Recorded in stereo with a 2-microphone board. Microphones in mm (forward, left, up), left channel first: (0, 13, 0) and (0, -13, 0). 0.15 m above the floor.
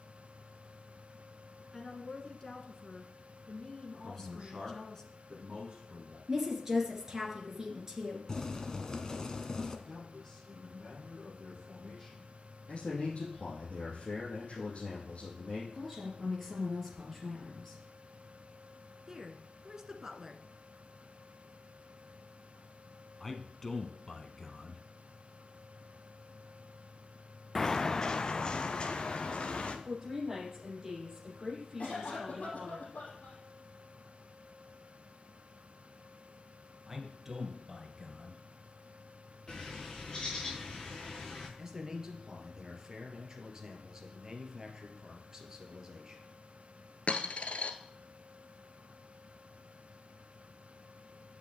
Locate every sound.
1.7 s a woman speaking: 20° left (ahead or behind), 1.8 m
4.0 s a man speaking: 40° right (ahead or behind), 5 m
6.3 s a woman speaking: 15° right (ahead or behind), 2.5 m
8.3 s boiling: 30° left (ahead or behind), 1.4 m
9.9 s a man speaking: 10° left (ahead or behind), 5.5 m
12.7 s a man speaking: 45° left (ahead or behind), 3.5 m
15.7 s a woman speaking: 15° left (ahead or behind), 3.5 m
19.1 s a woman speaking: 15° right (ahead or behind), 1.4 m
23.2 s a man speaking: 10° left (ahead or behind), 1.2 m
27.6 s footsteps: 15° left (ahead or behind), 0.6 m; by 29.8 s 45° left (ahead or behind), 2.5 m
29.9 s a woman speaking: 15° right (ahead or behind), 4.5 m
31.8 s a cough: 70° left (ahead or behind), 3.5 m
36.9 s a man speaking: 10° right (ahead or behind), 2.5 m
39.5 s a bird: 25° left (ahead or behind), 4 m
41.6 s a man speaking: 20° right (ahead or behind), 3 m
47.1 s a dropped coin: 65° left (ahead or behind), 1.2 m